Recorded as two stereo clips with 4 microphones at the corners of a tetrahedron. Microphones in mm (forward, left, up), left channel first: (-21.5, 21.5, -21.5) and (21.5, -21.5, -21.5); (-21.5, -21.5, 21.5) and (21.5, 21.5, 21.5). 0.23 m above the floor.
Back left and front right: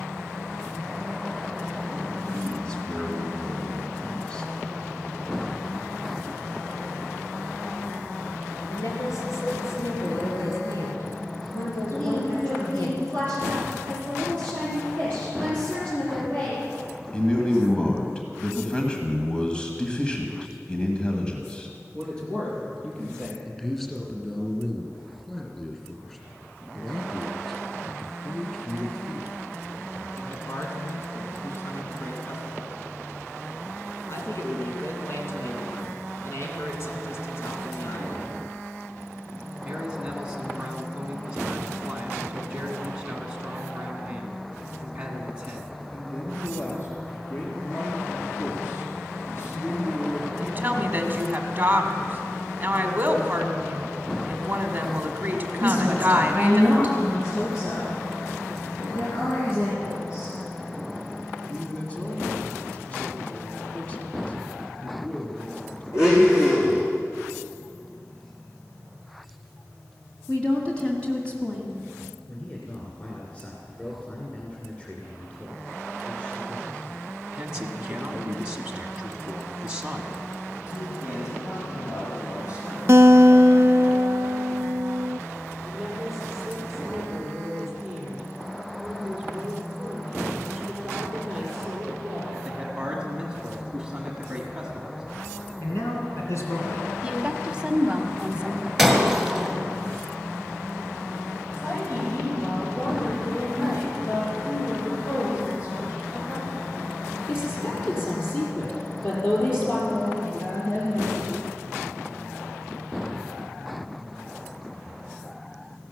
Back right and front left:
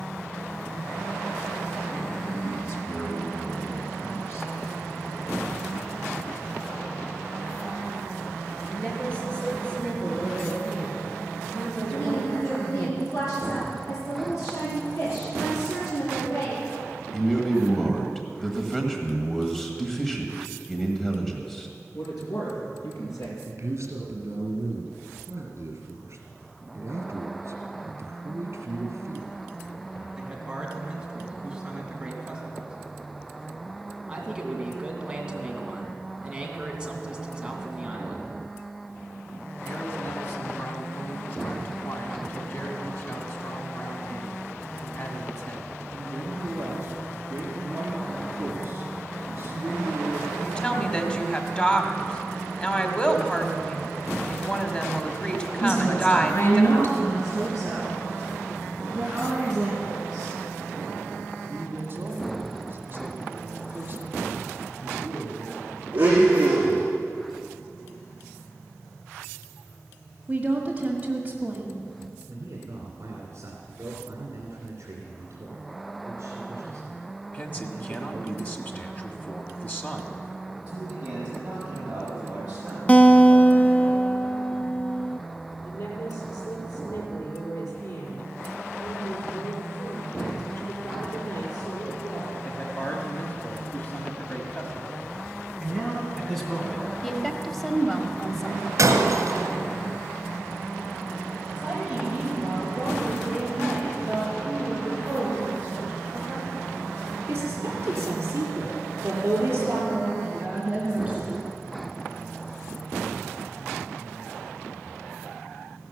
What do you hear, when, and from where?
2.3 s a man speaking: 155° right, 2 m
8.7 s a woman speaking: 155° left, 4 m
11.9 s a woman speaking: 160° right, 5.5 m
17.1 s a man speaking: 155° left, 1.4 m
21.9 s a man speaking: 145° right, 5 m
23.4 s a man speaking: 55° left, 3 m
30.2 s a man speaking: 115° left, 2 m
34.1 s a man speaking: 115° left, 2.5 m
39.6 s a man speaking: 110° right, 2 m
45.9 s a man speaking: 95° left, 4.5 m
50.4 s a woman speaking: 75° right, 1.3 m
55.6 s a woman speaking: 105° right, 4.5 m
57.0 s a woman speaking: 120° left, 3 m
61.4 s a man speaking: 75° left, 2 m
65.9 s a blender: 100° left, 6 m
70.3 s a woman speaking: 80° left, 1.8 m
72.3 s a man speaking: 70° left, 2.5 m
77.3 s a man speaking: 105° right, 1.3 m
80.7 s a man speaking: 105° left, 7 m
82.9 s a guitar: 75° right, 0.6 m
85.6 s a woman speaking: 125° right, 6 m
92.5 s a man speaking: 110° right, 1.6 m
95.6 s a man speaking: 140° left, 3 m
97.0 s a woman speaking: 60° right, 1.2 m
98.8 s breaking glass: 50° left, 1.7 m
101.6 s a woman speaking: 110° left, 7 m
107.3 s a woman speaking: 85° left, 5.5 m
109.9 s a woman speaking: 105° left, 3.5 m